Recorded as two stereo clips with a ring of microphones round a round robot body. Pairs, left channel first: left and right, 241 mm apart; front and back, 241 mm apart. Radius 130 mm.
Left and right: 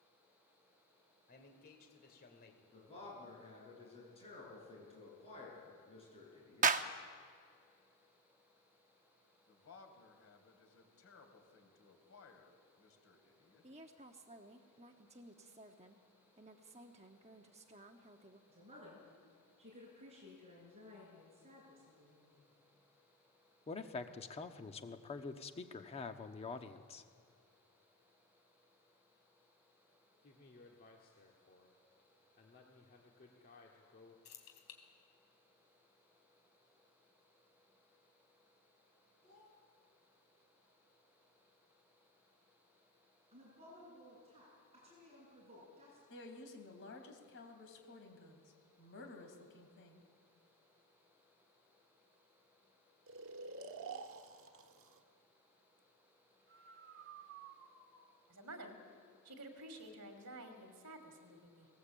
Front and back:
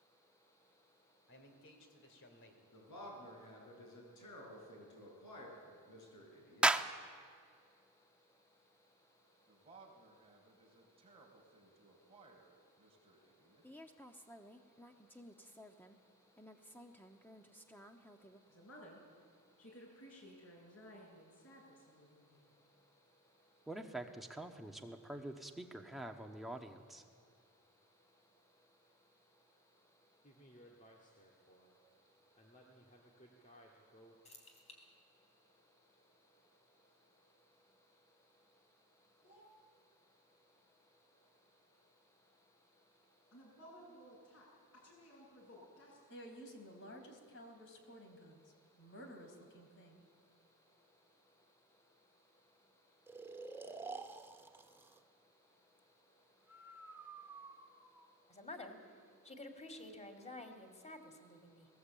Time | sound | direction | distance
1.3 | a man speaking | 40° left | 2.5 m
2.7 | a man speaking | 20° left | 7 m
6.6 | a clap | 100° right | 0.7 m
9.5 | a man speaking | 110° left | 3.5 m
13.6 | a woman speaking | 75° right | 0.9 m
18.5 | a woman speaking | 20° right | 7.5 m
23.7 | a man speaking | 90° left | 1.0 m
30.2 | a man speaking | 50° left | 1.5 m
34.2 | keys jangling | 65° left | 3 m
39.2 | a child speaking | 25° left | 7 m
43.3 | a woman speaking | 20° right | 7.5 m
46.1 | a woman speaking | 45° left | 3 m
53.1 | snoring | 100° right | 1.3 m
58.3 | a woman speaking | 60° right | 2.5 m